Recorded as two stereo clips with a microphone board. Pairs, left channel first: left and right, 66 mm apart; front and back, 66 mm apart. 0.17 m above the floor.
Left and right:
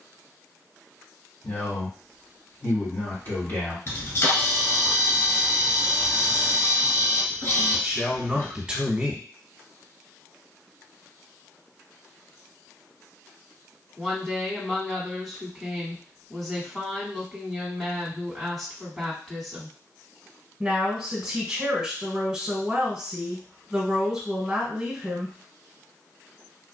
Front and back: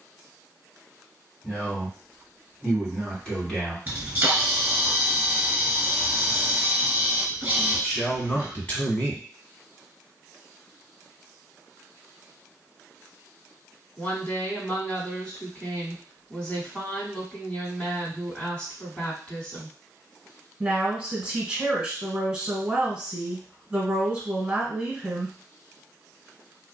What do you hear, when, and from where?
1.4 s a man speaking: 65° left, 1.7 m
3.9 s a camera shutter: 125° left, 1.3 m
7.7 s a man speaking: 35° right, 1.5 m
14.0 s a woman speaking: 5° left, 1.2 m
20.6 s a woman speaking: 145° right, 1.3 m